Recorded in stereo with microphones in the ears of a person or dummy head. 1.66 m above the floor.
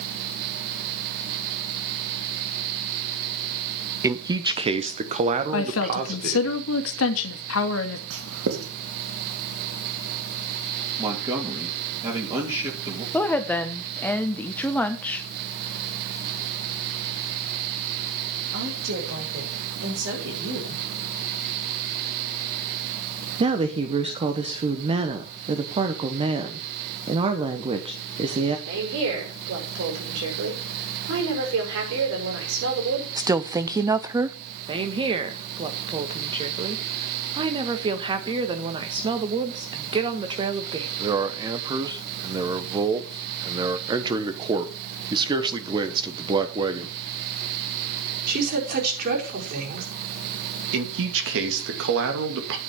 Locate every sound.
4.0 s a man speaking: 15° right (ahead or behind), 0.7 m; by 6.5 s 40° right (ahead or behind), 2 m
5.5 s a woman speaking: 75° left (ahead or behind), 2 m
8.1 s writing: 85° right, 2.5 m
11.0 s a man speaking: 30° right (ahead or behind), 2.5 m
13.1 s a woman speaking: 10° left (ahead or behind), 1.5 m
18.5 s a woman speaking: 80° right, 5.5 m
23.4 s a woman speaking: 25° right (ahead or behind), 1.1 m
28.7 s a woman speaking: 75° right (ahead or behind), 5.5 m
33.2 s a woman speaking: 15° right (ahead or behind), 0.8 m
34.7 s a woman speaking: 25° right (ahead or behind), 1.4 m
41.0 s a man speaking: 20° right (ahead or behind), 1.0 m
43.9 s a man speaking: 25° right (ahead or behind), 1.4 m
48.3 s a woman speaking: 55° right (ahead or behind), 5 m
50.7 s a man speaking: 75° right (ahead or behind), 2 m